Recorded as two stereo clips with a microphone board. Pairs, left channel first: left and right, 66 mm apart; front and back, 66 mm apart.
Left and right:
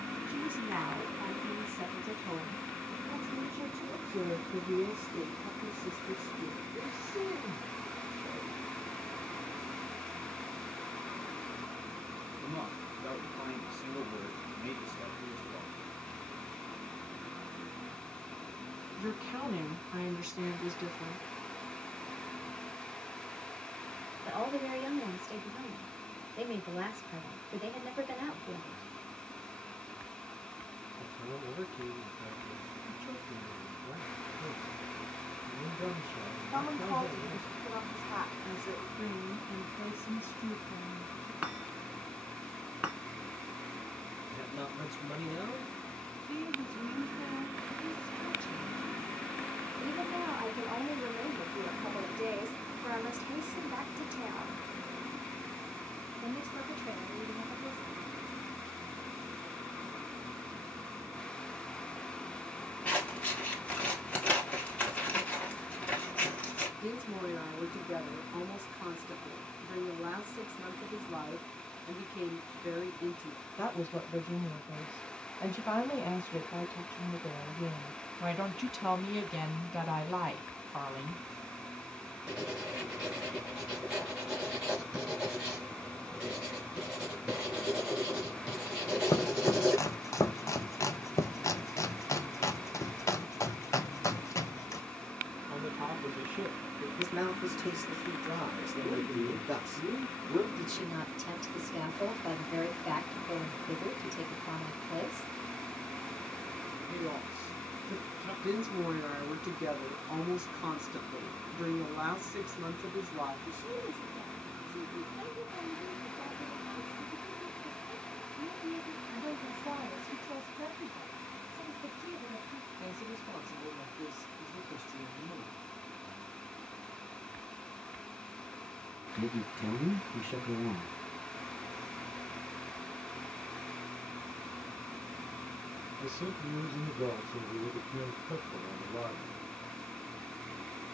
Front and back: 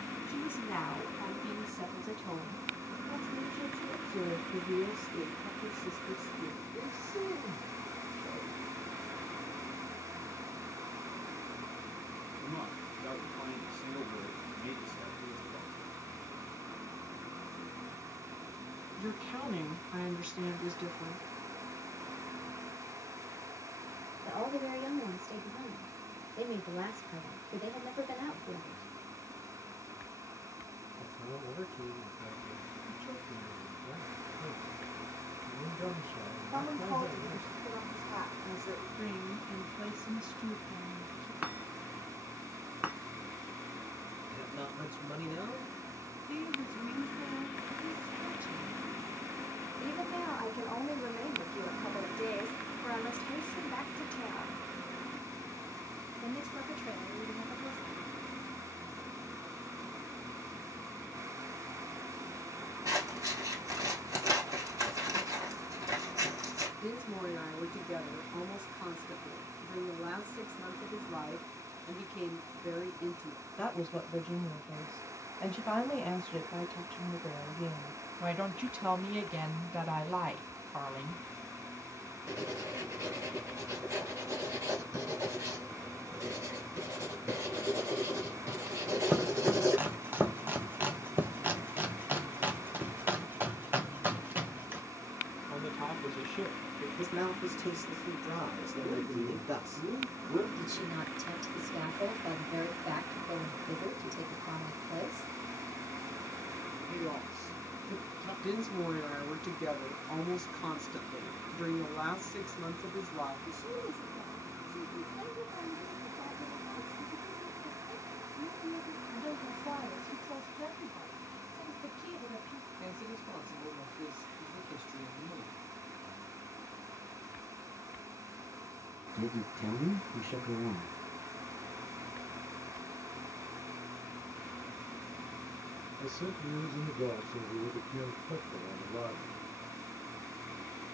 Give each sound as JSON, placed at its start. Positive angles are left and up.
{"t": 0.3, "sound": "a woman speaking", "azimuth_deg": -25, "distance_m": 1.6}
{"t": 6.7, "sound": "a man speaking", "azimuth_deg": -160, "distance_m": 2.5}
{"t": 12.4, "sound": "a man speaking", "azimuth_deg": 165, "distance_m": 2.5}
{"t": 19.0, "sound": "a woman speaking", "azimuth_deg": -145, "distance_m": 1.6}
{"t": 24.2, "sound": "a woman speaking", "azimuth_deg": -175, "distance_m": 3.0}
{"t": 31.0, "sound": "a man speaking", "azimuth_deg": -145, "distance_m": 2.0}
{"t": 36.5, "sound": "a woman speaking", "azimuth_deg": -165, "distance_m": 4.0}
{"t": 39.0, "sound": "a woman speaking", "azimuth_deg": 115, "distance_m": 1.2}
{"t": 41.4, "sound": "a chime", "azimuth_deg": -140, "distance_m": 1.2}
{"t": 44.3, "sound": "a man speaking", "azimuth_deg": -165, "distance_m": 1.5}
{"t": 46.3, "sound": "a woman speaking", "azimuth_deg": 145, "distance_m": 1.3}
{"t": 49.8, "sound": "a woman speaking", "azimuth_deg": -50, "distance_m": 1.2}
{"t": 56.2, "sound": "a woman speaking", "azimuth_deg": 130, "distance_m": 1.5}
{"t": 62.9, "sound": "scissors", "azimuth_deg": 155, "distance_m": 1.2}
{"t": 66.8, "sound": "a woman speaking", "azimuth_deg": -130, "distance_m": 1.3}
{"t": 73.6, "sound": "a woman speaking", "azimuth_deg": 55, "distance_m": 1.2}
{"t": 78.2, "sound": "a woman speaking", "azimuth_deg": 180, "distance_m": 1.0}
{"t": 82.3, "sound": "writing", "azimuth_deg": -165, "distance_m": 2.5}
{"t": 89.1, "sound": "chopping", "azimuth_deg": 125, "distance_m": 0.5}
{"t": 95.5, "sound": "a man speaking", "azimuth_deg": -95, "distance_m": 1.1}
{"t": 97.0, "sound": "a man speaking", "azimuth_deg": -175, "distance_m": 3.0}
{"t": 98.8, "sound": "a man speaking", "azimuth_deg": -170, "distance_m": 2.5}
{"t": 100.6, "sound": "a woman speaking", "azimuth_deg": 175, "distance_m": 3.0}
{"t": 106.9, "sound": "a man speaking", "azimuth_deg": -155, "distance_m": 4.0}
{"t": 108.4, "sound": "a woman speaking", "azimuth_deg": -60, "distance_m": 1.1}
{"t": 113.5, "sound": "a woman speaking", "azimuth_deg": -150, "distance_m": 3.5}
{"t": 119.1, "sound": "a woman speaking", "azimuth_deg": -110, "distance_m": 1.6}
{"t": 122.8, "sound": "a man speaking", "azimuth_deg": 140, "distance_m": 1.6}
{"t": 129.1, "sound": "a man speaking", "azimuth_deg": -145, "distance_m": 2.5}
{"t": 136.0, "sound": "a man speaking", "azimuth_deg": -160, "distance_m": 3.0}